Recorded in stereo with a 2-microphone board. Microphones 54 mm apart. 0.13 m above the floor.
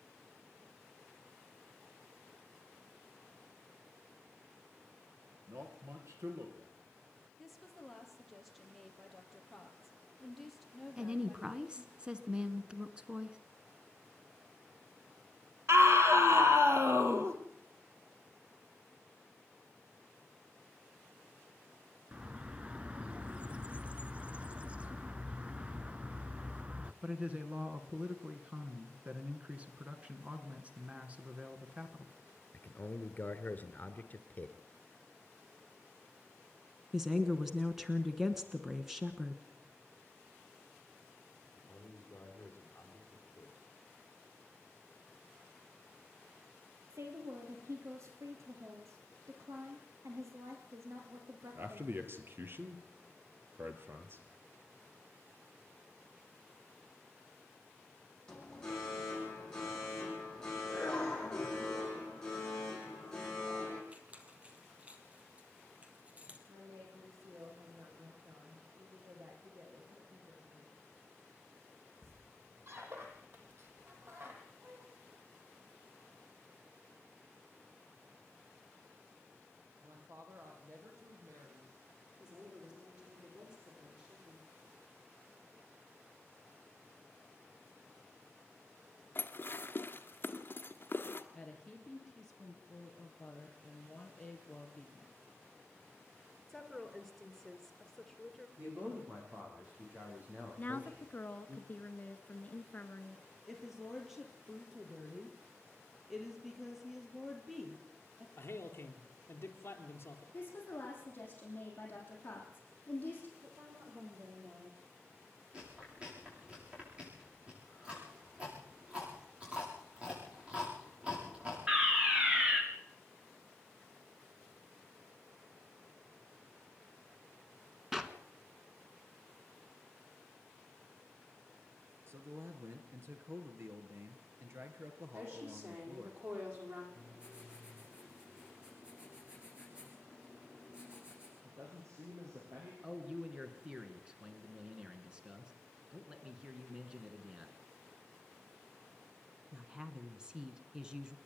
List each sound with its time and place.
5.5 s a man speaking: 65° right (ahead or behind), 4 m
7.4 s a woman speaking: centre (ahead or behind), 3.5 m
11.0 s a woman speaking: 20° right (ahead or behind), 1.1 m
15.7 s a scream: 60° right (ahead or behind), 3 m
22.1 s a bird: 25° right (ahead or behind), 0.6 m
27.0 s a man speaking: 25° right (ahead or behind), 1.8 m
32.5 s a man speaking: 35° left (ahead or behind), 1.5 m
36.9 s a woman speaking: 5° right (ahead or behind), 1.2 m
41.4 s a man speaking: 45° left (ahead or behind), 5.5 m
46.9 s a woman speaking: 70° right (ahead or behind), 3 m
51.5 s a man speaking: 45° right (ahead or behind), 2.5 m
58.3 s an alarm: 15° left (ahead or behind), 6.5 m
63.9 s a squeak: 25° right (ahead or behind), 3 m
66.5 s a woman speaking: 75° right (ahead or behind), 9 m
72.0 s a squeak: 55° right (ahead or behind), 4 m
74.6 s a flute: 50° right (ahead or behind), 9 m
79.8 s a woman speaking: 70° right (ahead or behind), 5 m
82.2 s a woman speaking: 45° right (ahead or behind), 5.5 m
89.2 s dishes clattering: 45° left (ahead or behind), 1.4 m
91.3 s a woman speaking: 10° left (ahead or behind), 3.5 m
96.5 s a woman speaking: 5° right (ahead or behind), 2 m
98.6 s a man speaking: 30° right (ahead or behind), 7 m
100.6 s a woman speaking: 35° left (ahead or behind), 1.4 m
103.5 s a woman speaking: 5° right (ahead or behind), 2.5 m
108.4 s a man speaking: 45° left (ahead or behind), 3 m
110.3 s a woman speaking: 35° left (ahead or behind), 6 m
113.4 s a woman speaking: 50° right (ahead or behind), 4.5 m
115.5 s chewing: 20° right (ahead or behind), 9.5 m
121.7 s a fire alarm: 20° right (ahead or behind), 3 m
127.9 s a clap: 5° right (ahead or behind), 1.4 m
132.1 s a man speaking: 50° right (ahead or behind), 2 m
135.2 s a woman speaking: 50° right (ahead or behind), 6.5 m
136.9 s writing: 25° right (ahead or behind), 8.5 m
141.4 s a man speaking: 75° right (ahead or behind), 5.5 m
142.8 s a man speaking: 20° right (ahead or behind), 1.6 m
149.5 s a woman speaking: 15° right (ahead or behind), 1.3 m